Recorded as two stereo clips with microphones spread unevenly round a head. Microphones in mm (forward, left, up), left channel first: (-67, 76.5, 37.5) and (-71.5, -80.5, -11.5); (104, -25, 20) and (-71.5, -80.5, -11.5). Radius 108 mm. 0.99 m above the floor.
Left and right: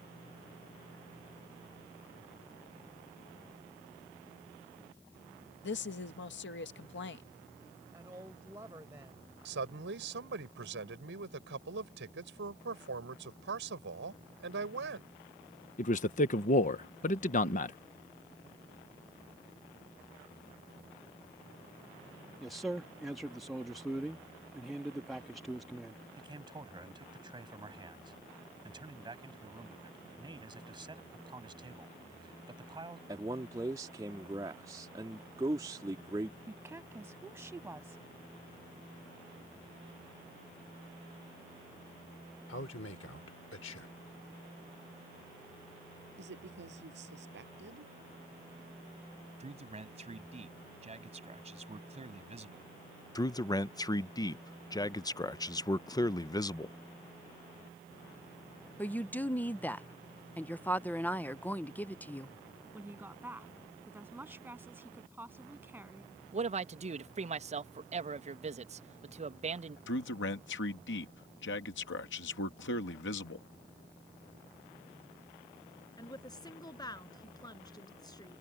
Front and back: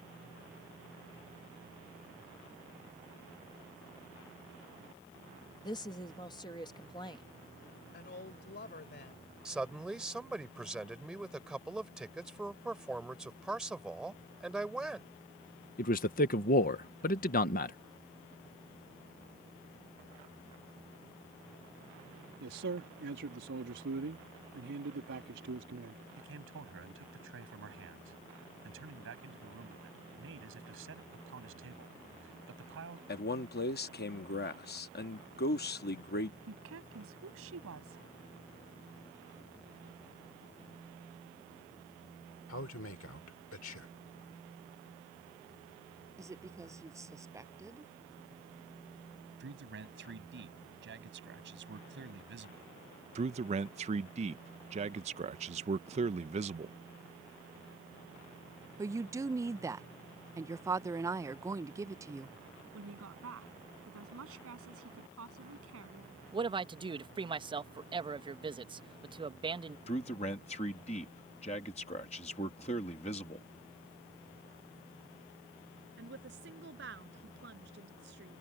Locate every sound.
5.6 s a woman speaking: 95° left
7.9 s a woman speaking: 10° right
9.4 s a man speaking: 75° right
15.8 s a man speaking: 45° left
22.4 s a man speaking: 175° right
26.2 s a man speaking: 155° right
33.1 s a man speaking: 15° right
36.5 s a woman speaking: 165° right
42.5 s a man speaking: 55° left
46.2 s a woman speaking: 90° right
49.4 s a man speaking: 140° right
53.1 s a man speaking: 165° left
58.8 s a woman speaking: 165° right
62.7 s a woman speaking: 170° right
66.3 s a man speaking: 110° right
69.9 s a man speaking: 85° left
76.0 s a woman speaking: 150° left